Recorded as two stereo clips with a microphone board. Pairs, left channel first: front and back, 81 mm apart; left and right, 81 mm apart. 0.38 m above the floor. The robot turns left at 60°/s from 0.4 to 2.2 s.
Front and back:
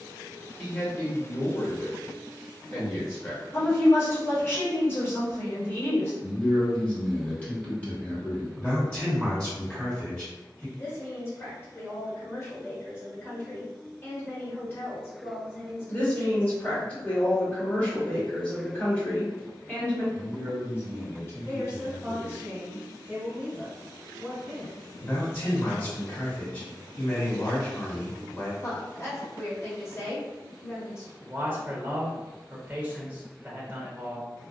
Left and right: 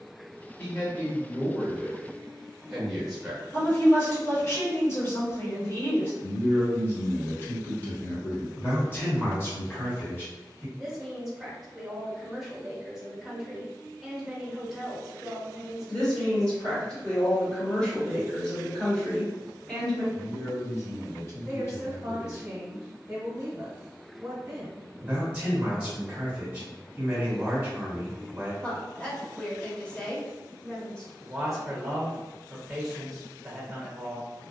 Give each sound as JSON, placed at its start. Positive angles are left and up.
{"t": 0.6, "sound": "a man speaking", "azimuth_deg": 95, "distance_m": 0.9}
{"t": 3.5, "sound": "a woman speaking", "azimuth_deg": 50, "distance_m": 1.5}
{"t": 6.2, "sound": "a man speaking", "azimuth_deg": 55, "distance_m": 1.1}
{"t": 8.6, "sound": "a man speaking", "azimuth_deg": 65, "distance_m": 1.5}
{"t": 10.8, "sound": "a woman speaking", "azimuth_deg": -15, "distance_m": 1.4}
{"t": 15.9, "sound": "a woman speaking", "azimuth_deg": 20, "distance_m": 1.4}
{"t": 20.1, "sound": "a man speaking", "azimuth_deg": 50, "distance_m": 1.5}
{"t": 21.4, "sound": "a woman speaking", "azimuth_deg": -110, "distance_m": 1.0}
{"t": 25.0, "sound": "a man speaking", "azimuth_deg": -35, "distance_m": 1.6}
{"t": 28.6, "sound": "a woman speaking", "azimuth_deg": 25, "distance_m": 0.9}
{"t": 31.2, "sound": "a man speaking", "azimuth_deg": -170, "distance_m": 0.8}